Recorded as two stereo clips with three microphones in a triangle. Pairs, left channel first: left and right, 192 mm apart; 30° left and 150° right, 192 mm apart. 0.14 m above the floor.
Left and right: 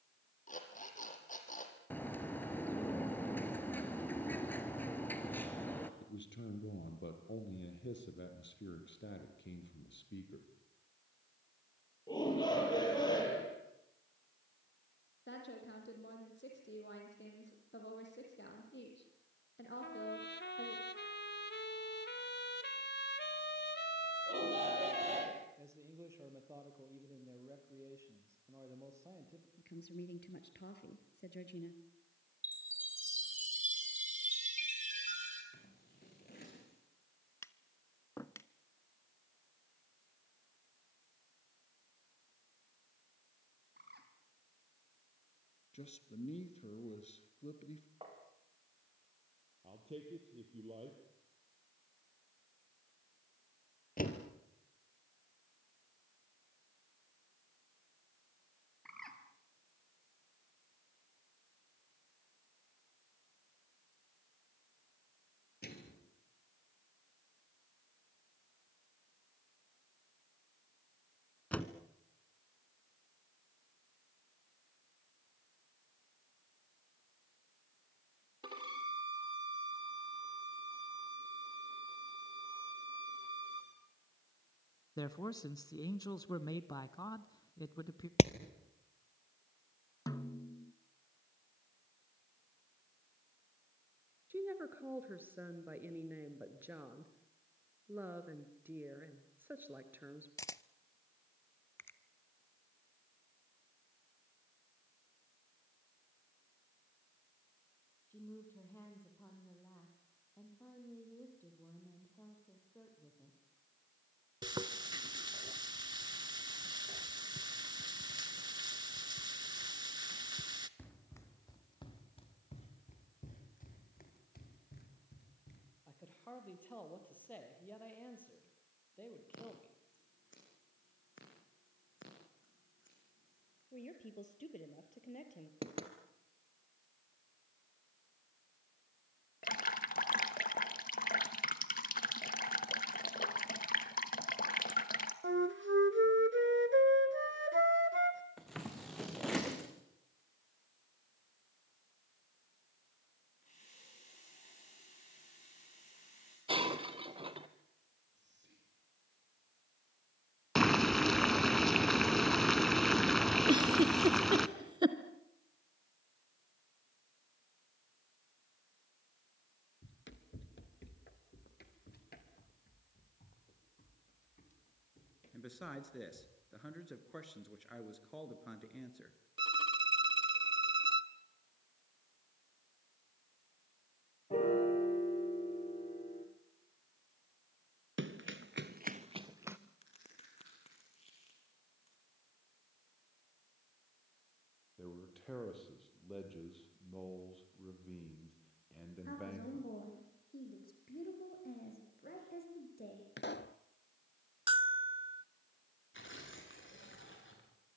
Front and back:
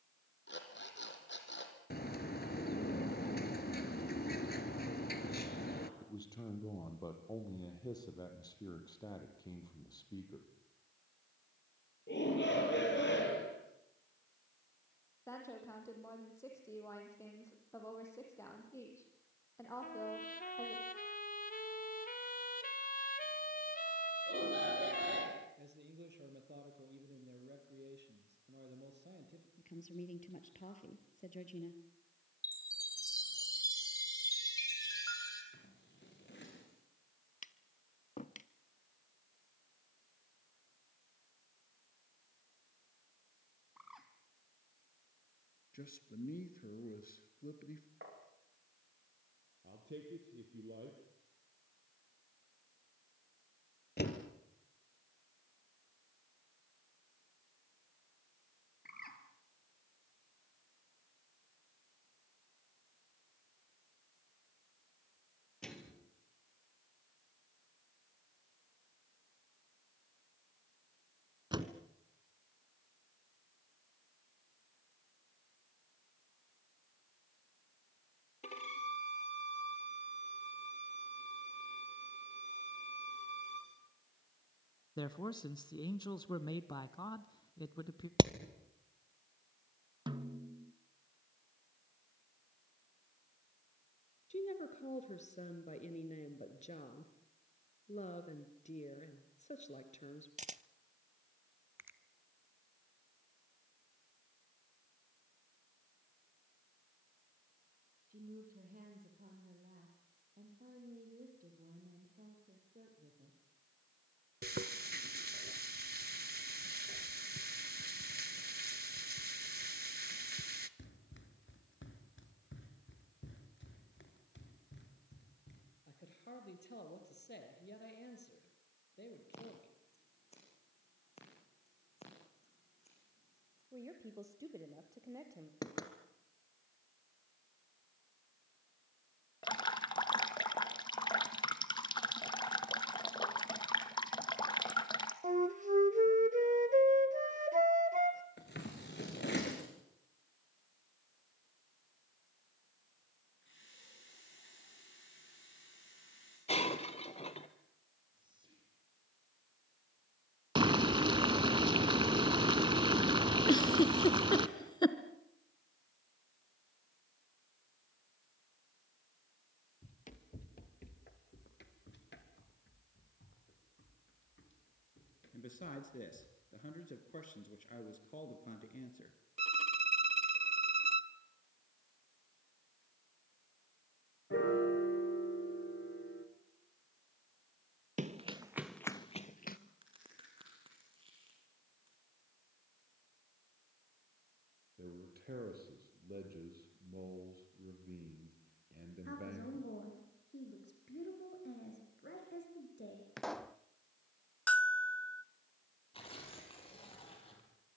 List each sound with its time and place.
0.5 s an alarm clock: 45° left, 3 m
1.9 s a bird: 10° left, 1.9 m
6.0 s a man speaking: 100° left, 3.5 m
12.1 s a shout: 25° left, 4.5 m
15.3 s a woman speaking: 105° left, 6.5 m
19.8 s a trumpet: 70° left, 1.4 m
24.3 s a shout: 145° right, 4 m
25.6 s a man speaking: 165° right, 4 m
29.6 s a woman speaking: 75° left, 2.5 m
32.4 s a chime: 40° right, 3 m
35.5 s scissors: 55° left, 7 m
37.4 s tapping: 25° left, 0.5 m
43.8 s a bird: 60° right, 2.5 m
45.7 s a man speaking: 45° left, 2 m
48.0 s tapping: 150° right, 7 m
49.6 s a man speaking: 145° right, 3 m
54.0 s a door slam: 55° left, 2.5 m
58.9 s a bird: 5° left, 3 m
65.6 s a microwave: 115° left, 3.5 m
71.5 s a door slam: 165° left, 1.4 m
78.4 s a violin: 25° right, 3.5 m
85.0 s a man speaking: 55° left, 1.1 m
88.2 s hammering: 145° left, 0.8 m
90.1 s a snare drum: 155° left, 1.0 m
94.3 s a woman speaking: 15° right, 2.5 m
100.4 s a camera shutter: 165° left, 0.6 m
101.8 s a finger snap: 150° left, 0.9 m
108.1 s a woman speaking: 170° left, 5 m
114.4 s frying: 155° right, 0.8 m
120.8 s running footsteps: 10° left, 3 m; by 125.6 s 60° left, 5.5 m
125.9 s a man speaking: 10° left, 4.5 m
129.3 s scissors: 85° left, 9 m
133.7 s a woman speaking: 135° left, 3 m
135.6 s knocking: 35° right, 1.7 m
139.4 s dripping: 85° left, 1.0 m
145.2 s a flute: 100° right, 1.4 m
148.4 s scissors: straight ahead, 5 m
153.4 s a running tap: 40° left, 9.5 m
156.5 s breaking glass: 30° right, 1.8 m
158.1 s whispering: 85° right, 4 m
160.6 s boiling: 175° left, 0.8 m
163.5 s a giggle: 30° right, 1.2 m
169.8 s running footsteps: 85° left, 2.5 m; by 176.3 s 35° left, 7.5 m
175.3 s a man speaking: straight ahead, 2.5 m
179.4 s a violin: 135° right, 0.9 m
184.3 s a piano: 35° left, 4.5 m
188.0 s running footsteps: 100° right, 1.4 m; by 189.6 s 10° right, 1.4 m
189.8 s a crack: 150° left, 5.5 m
194.8 s a man speaking: straight behind, 4.5 m
199.1 s a woman speaking: 55° left, 8 m
203.2 s a pop: 120° left, 0.9 m
204.5 s a bell: 50° right, 0.5 m
205.9 s tearing paper: 90° left, 6.5 m